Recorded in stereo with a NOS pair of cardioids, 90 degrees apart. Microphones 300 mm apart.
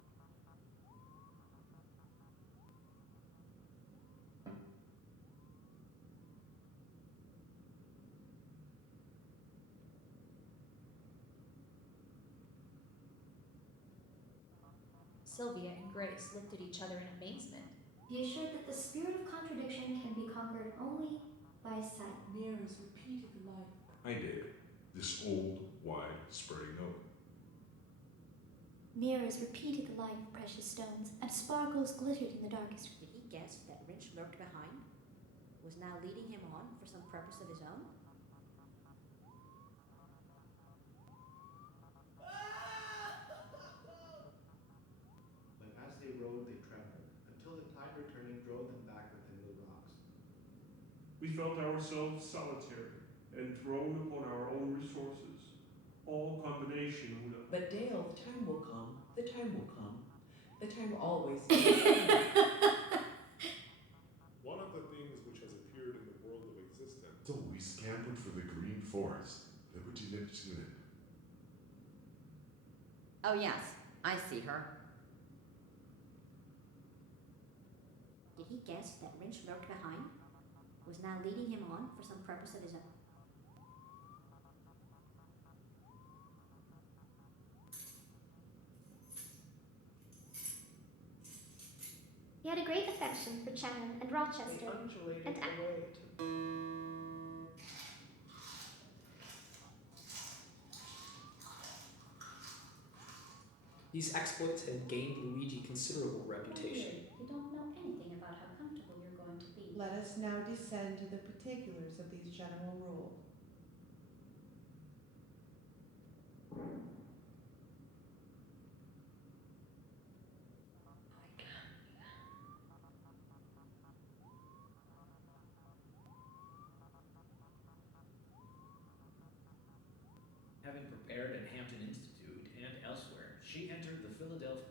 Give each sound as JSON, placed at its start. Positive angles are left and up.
{"t": 4.5, "sound": "a guitar", "azimuth_deg": -10, "distance_m": 1.2}
{"t": 15.3, "sound": "a woman speaking", "azimuth_deg": 15, "distance_m": 0.6}
{"t": 18.1, "sound": "a woman speaking", "azimuth_deg": -40, "distance_m": 1.9}
{"t": 22.3, "sound": "a woman speaking", "azimuth_deg": -15, "distance_m": 0.8}
{"t": 24.0, "sound": "a man speaking", "azimuth_deg": 60, "distance_m": 0.8}
{"t": 28.9, "sound": "a woman speaking", "azimuth_deg": -65, "distance_m": 0.7}
{"t": 33.0, "sound": "a woman speaking", "azimuth_deg": -30, "distance_m": 0.6}
{"t": 42.2, "sound": "crying", "azimuth_deg": -15, "distance_m": 1.1}
{"t": 45.6, "sound": "a man speaking", "azimuth_deg": 65, "distance_m": 1.4}
{"t": 51.2, "sound": "a man speaking", "azimuth_deg": -45, "distance_m": 1.9}
{"t": 57.5, "sound": "a woman speaking", "azimuth_deg": 25, "distance_m": 1.2}
{"t": 61.5, "sound": "a giggle", "azimuth_deg": -70, "distance_m": 0.6}
{"t": 64.4, "sound": "a man speaking", "azimuth_deg": 25, "distance_m": 0.7}
{"t": 67.2, "sound": "a man speaking", "azimuth_deg": -20, "distance_m": 0.8}
{"t": 73.2, "sound": "a woman speaking", "azimuth_deg": -50, "distance_m": 0.6}
{"t": 78.4, "sound": "a woman speaking", "azimuth_deg": -55, "distance_m": 0.5}
{"t": 87.7, "sound": "keys jangling", "azimuth_deg": -20, "distance_m": 1.8}
{"t": 92.4, "sound": "a woman speaking", "azimuth_deg": -5, "distance_m": 0.7}
{"t": 94.5, "sound": "a woman speaking", "azimuth_deg": 15, "distance_m": 0.8}
{"t": 96.2, "sound": "a guitar", "azimuth_deg": -65, "distance_m": 0.6}
{"t": 97.6, "sound": "chewing", "azimuth_deg": -35, "distance_m": 1.2}
{"t": 103.9, "sound": "a man speaking", "azimuth_deg": 30, "distance_m": 0.7}
{"t": 106.5, "sound": "a woman speaking", "azimuth_deg": -20, "distance_m": 1.4}
{"t": 109.7, "sound": "a woman speaking", "azimuth_deg": -20, "distance_m": 1.0}
{"t": 116.5, "sound": "an explosion", "azimuth_deg": 15, "distance_m": 1.2}
{"t": 121.1, "sound": "whispering", "azimuth_deg": -60, "distance_m": 1.0}
{"t": 130.6, "sound": "a man speaking", "azimuth_deg": 35, "distance_m": 0.9}